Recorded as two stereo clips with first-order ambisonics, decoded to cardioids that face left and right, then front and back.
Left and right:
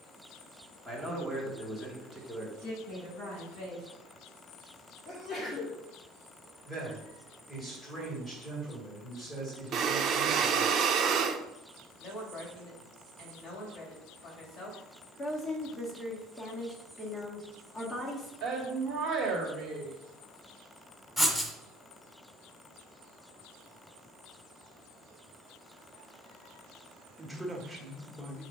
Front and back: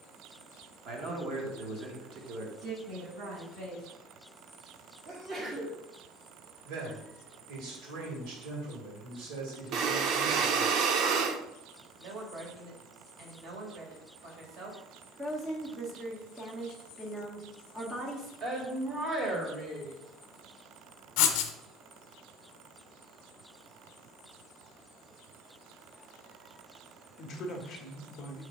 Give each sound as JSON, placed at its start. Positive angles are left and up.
{"t": 0.8, "sound": "a man speaking", "azimuth_deg": 175, "distance_m": 1.5}
{"t": 2.6, "sound": "a woman speaking", "azimuth_deg": 150, "distance_m": 3.5}
{"t": 5.0, "sound": "a sneeze", "azimuth_deg": 120, "distance_m": 1.5}
{"t": 6.7, "sound": "a man speaking", "azimuth_deg": 180, "distance_m": 2.5}
{"t": 9.7, "sound": "breathing", "azimuth_deg": -140, "distance_m": 0.6}
{"t": 12.0, "sound": "a woman speaking", "azimuth_deg": 150, "distance_m": 2.5}
{"t": 15.2, "sound": "a woman speaking", "azimuth_deg": 135, "distance_m": 1.2}
{"t": 18.4, "sound": "a woman speaking", "azimuth_deg": -130, "distance_m": 1.9}
{"t": 21.2, "sound": "writing", "azimuth_deg": 5, "distance_m": 1.0}
{"t": 27.2, "sound": "a man speaking", "azimuth_deg": 0, "distance_m": 1.2}